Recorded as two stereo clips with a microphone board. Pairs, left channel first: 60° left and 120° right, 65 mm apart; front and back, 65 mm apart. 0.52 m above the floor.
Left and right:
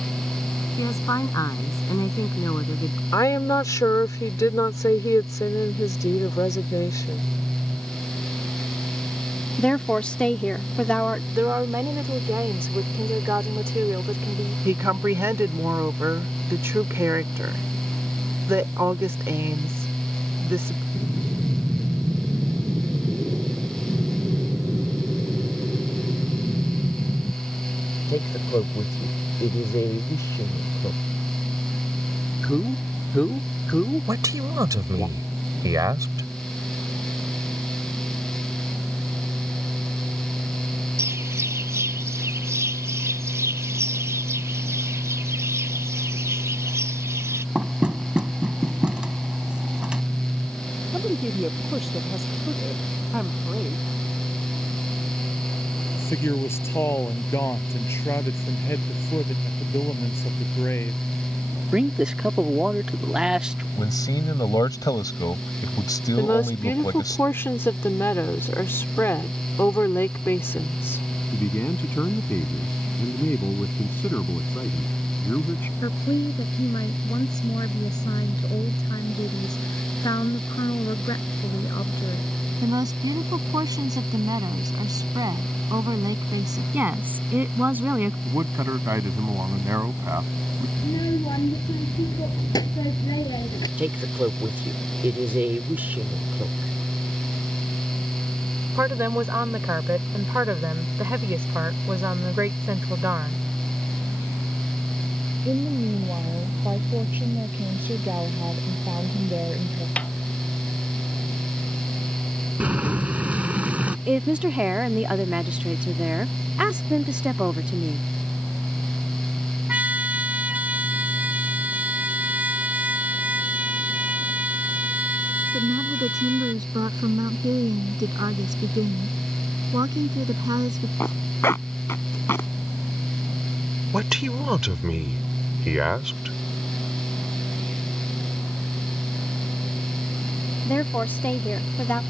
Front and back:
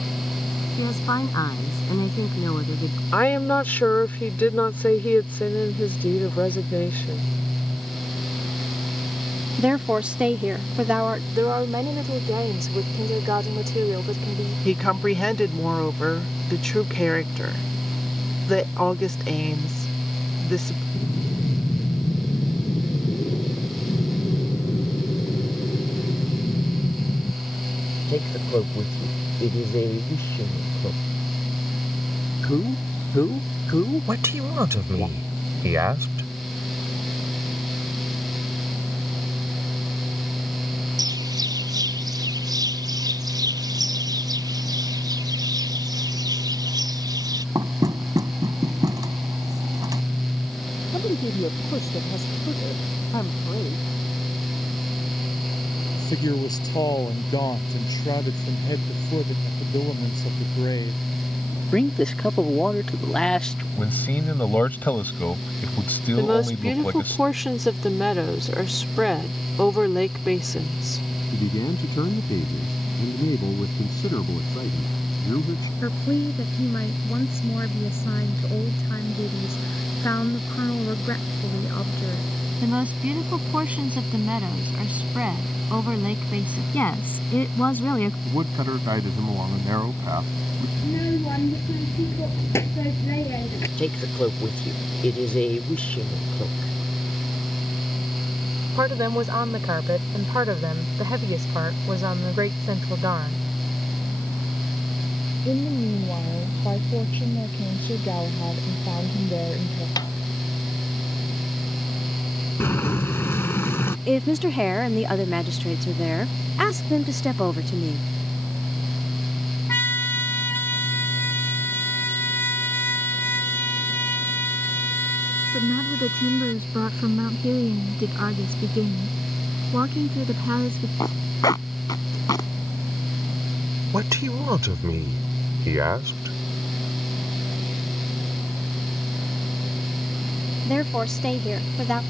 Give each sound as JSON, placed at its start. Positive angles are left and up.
{"t": 0.8, "sound": "a woman speaking", "azimuth_deg": 25}
{"t": 3.1, "sound": "a woman speaking", "azimuth_deg": 60}
{"t": 9.6, "sound": "a woman speaking", "azimuth_deg": 120}
{"t": 11.3, "sound": "a woman speaking", "azimuth_deg": -165}
{"t": 14.7, "sound": "a woman speaking", "azimuth_deg": -80}
{"t": 20.9, "sound": "breathing", "azimuth_deg": -40}
{"t": 28.1, "sound": "a man speaking", "azimuth_deg": 35}
{"t": 32.4, "sound": "a man speaking", "azimuth_deg": 0}
{"t": 34.1, "sound": "a man speaking", "azimuth_deg": -140}
{"t": 41.0, "sound": "a bird", "azimuth_deg": -170}
{"t": 47.5, "sound": "knocking", "azimuth_deg": 165}
{"t": 50.9, "sound": "a woman speaking", "azimuth_deg": -35}
{"t": 55.9, "sound": "a man speaking", "azimuth_deg": 10}
{"t": 61.7, "sound": "a man speaking", "azimuth_deg": -60}
{"t": 63.8, "sound": "a man speaking", "azimuth_deg": 60}
{"t": 66.2, "sound": "a woman speaking", "azimuth_deg": 95}
{"t": 71.3, "sound": "a man speaking", "azimuth_deg": 0}
{"t": 75.8, "sound": "a woman speaking", "azimuth_deg": 50}
{"t": 82.6, "sound": "a woman speaking", "azimuth_deg": -110}
{"t": 86.7, "sound": "a woman speaking", "azimuth_deg": -60}
{"t": 88.2, "sound": "a man speaking", "azimuth_deg": -165}
{"t": 90.8, "sound": "a child speaking", "azimuth_deg": 50}
{"t": 93.8, "sound": "a man speaking", "azimuth_deg": -65}
{"t": 98.8, "sound": "a woman speaking", "azimuth_deg": -170}
{"t": 105.5, "sound": "a woman speaking", "azimuth_deg": -60}
{"t": 110.0, "sound": "a snare drum", "azimuth_deg": -15}
{"t": 112.6, "sound": "boiling", "azimuth_deg": -50}
{"t": 114.1, "sound": "a woman speaking", "azimuth_deg": -90}
{"t": 119.7, "sound": "a trumpet", "azimuth_deg": -55}
{"t": 125.5, "sound": "a woman speaking", "azimuth_deg": -125}
{"t": 131.0, "sound": "a zipper", "azimuth_deg": 10}
{"t": 133.9, "sound": "a man speaking", "azimuth_deg": 160}
{"t": 140.7, "sound": "a woman speaking", "azimuth_deg": 75}